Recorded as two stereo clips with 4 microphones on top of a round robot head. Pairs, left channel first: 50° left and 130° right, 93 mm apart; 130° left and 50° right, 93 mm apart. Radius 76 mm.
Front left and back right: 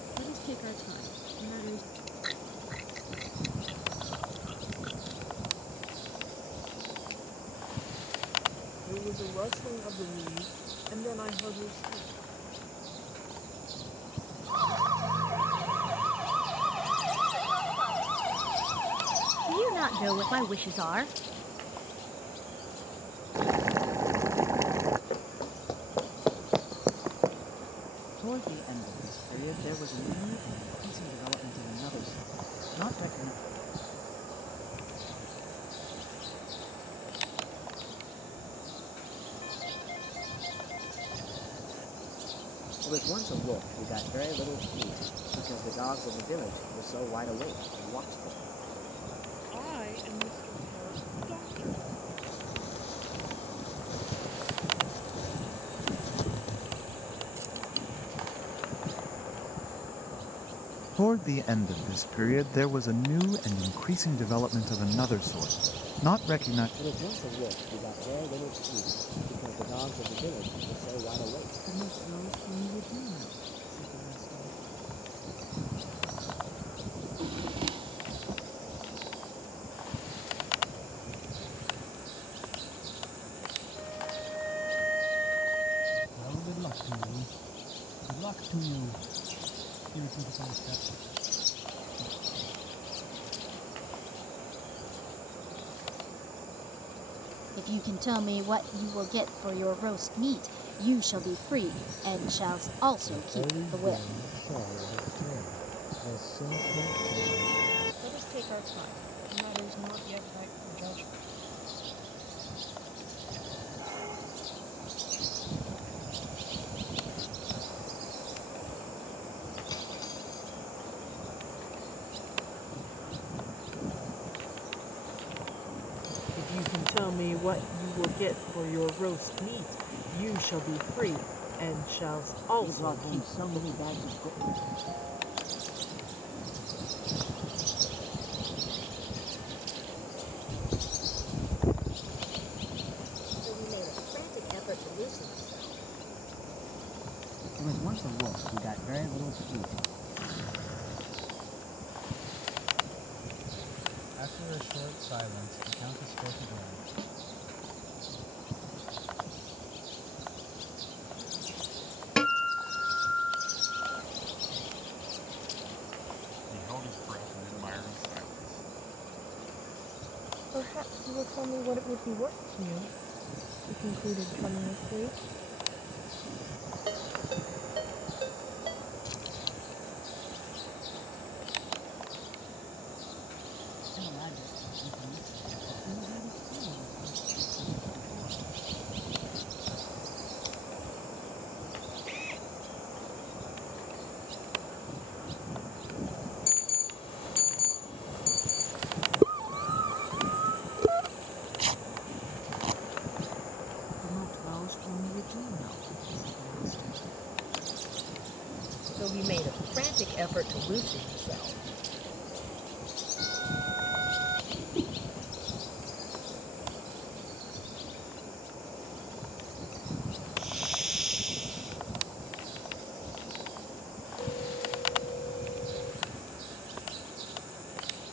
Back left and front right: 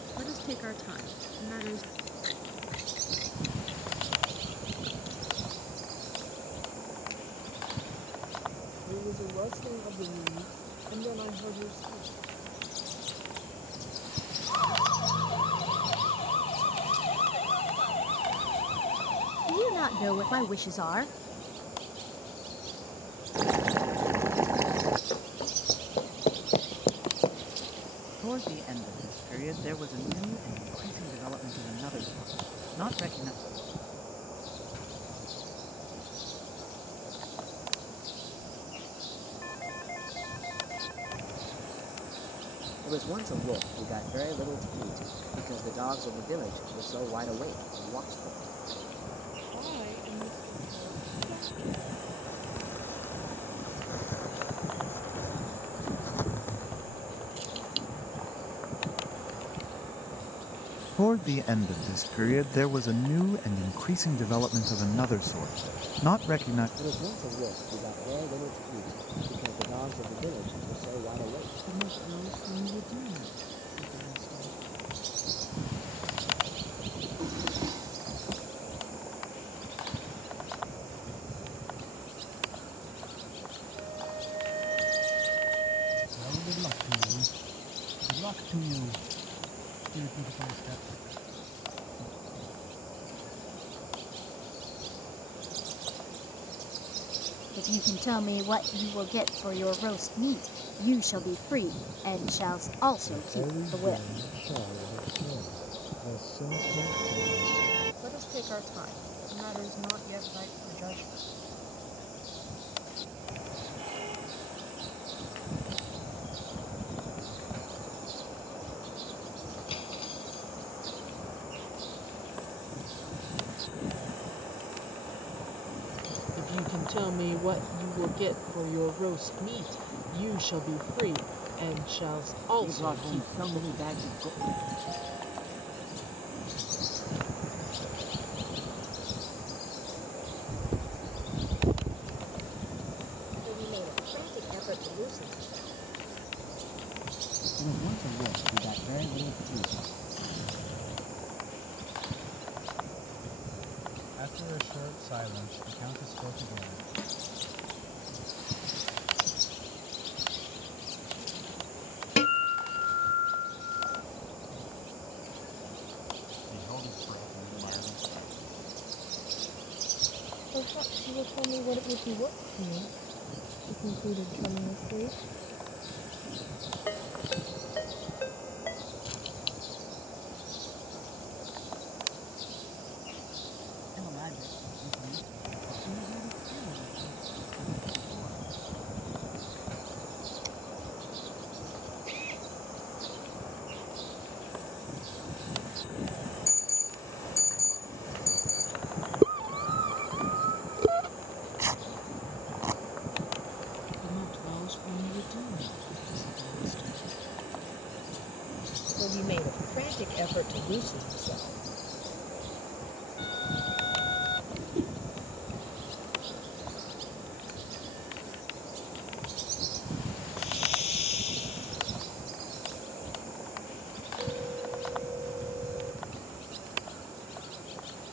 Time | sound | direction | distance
0.2 | a woman speaking | 45° left | ?
1.9 | chewing | 140° left | ?
7.1 | a finger snap | 90° left | ?
8.9 | a woman speaking | 40° right | ?
14.5 | a siren | 175° right | ?
19.5 | a woman speaking | 165° left | ?
23.4 | boiling | 95° right | ?
25.1 | running footsteps | 85° left | ?
28.2 | a man speaking | 25° left | ?
39.4 | a phone ringing | 65° left | ?
42.9 | a man speaking | straight ahead | ?
49.5 | a woman speaking | 45° right | ?
52.3 | crumpling | 60° left | ?
57.4 | keys jangling | 70° right | ?
61.0 | a man speaking | 90° left | ?
66.8 | a man speaking | 5° right | ?
71.7 | a woman speaking | 5° right | ?
77.0 | a drawer | 100° right | ?
83.8 | a flute | 50° right | ?
86.2 | a man speaking | 10° left | ?
97.6 | a woman speaking | 175° right | ?
103.0 | a man speaking | 100° left | ?
106.5 | a car horn | straight ahead | ?
108.0 | a woman speaking | 110° right | ?
113.8 | a squeak | 75° right | ?
119.7 | cutlery clinking | 100° left | ?
126.4 | a woman speaking | 15° right | ?
132.6 | a man speaking | 20° left | ?
134.4 | a doorbell | 115° right | ?
140.5 | breathing | 10° right | ?
143.4 | a woman speaking | 5° right | ?
147.6 | a man speaking | 145° left | ?
150.1 | an explosion | 120° left | ?
154.2 | a man speaking | 90° right | ?
157.0 | a snare drum | 155° right | ?
162.2 | a guitar | 135° left | ?
166.5 | a man speaking | 150° left | ?
170.5 | a woman speaking | 155° left | ?
176.9 | a ringtone | 160° right | ?
179.1 | keys jangling | 100° left | ?
184.0 | a man speaking | 5° left | ?
185.8 | a woman speaking | 170° right | ?
190.4 | scissors | 5° left | ?
192.1 | a drill | 40° right | ?
196.5 | an alarm | 70° left | ?
199.2 | a scream | 85° right | ?
201.2 | tearing paper | 110° right | ?
204.0 | a woman speaking | 115° left | ?
209.0 | a woman speaking | 155° left | ?
213.2 | a violin | 175° left | ?
214.5 | a whoosh | 35° right | ?
220.4 | a hiss | 145° left | ?
224.2 | a phone ringing | 20° left | ?